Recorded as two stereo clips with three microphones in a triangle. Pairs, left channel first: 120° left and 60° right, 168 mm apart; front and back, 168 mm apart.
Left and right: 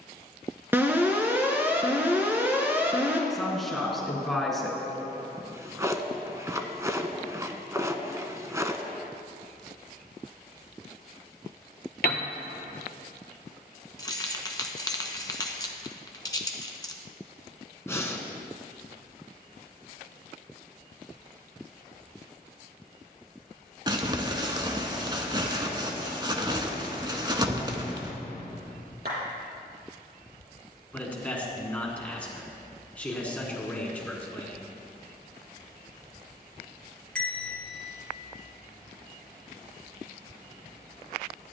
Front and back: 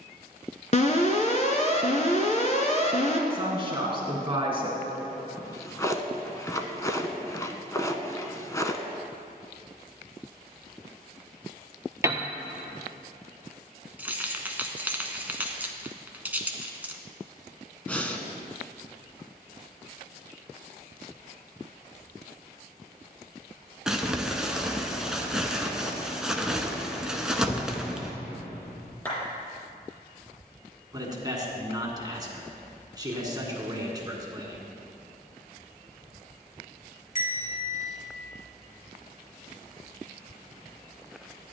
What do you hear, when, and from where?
0.7 s an alarm: 10° left, 1.2 m
3.3 s a woman speaking: 150° right, 1.7 m
5.4 s a drawer: 30° right, 0.6 m
12.0 s a piano: 110° left, 0.8 m
14.0 s keys jangling: 115° left, 0.8 m
17.9 s breathing: 70° left, 0.9 m
23.9 s crumpling: 95° right, 0.9 m
29.1 s a clap: 75° right, 3.5 m
30.9 s a man speaking: 170° right, 1.5 m
37.1 s a bell: 40° left, 2 m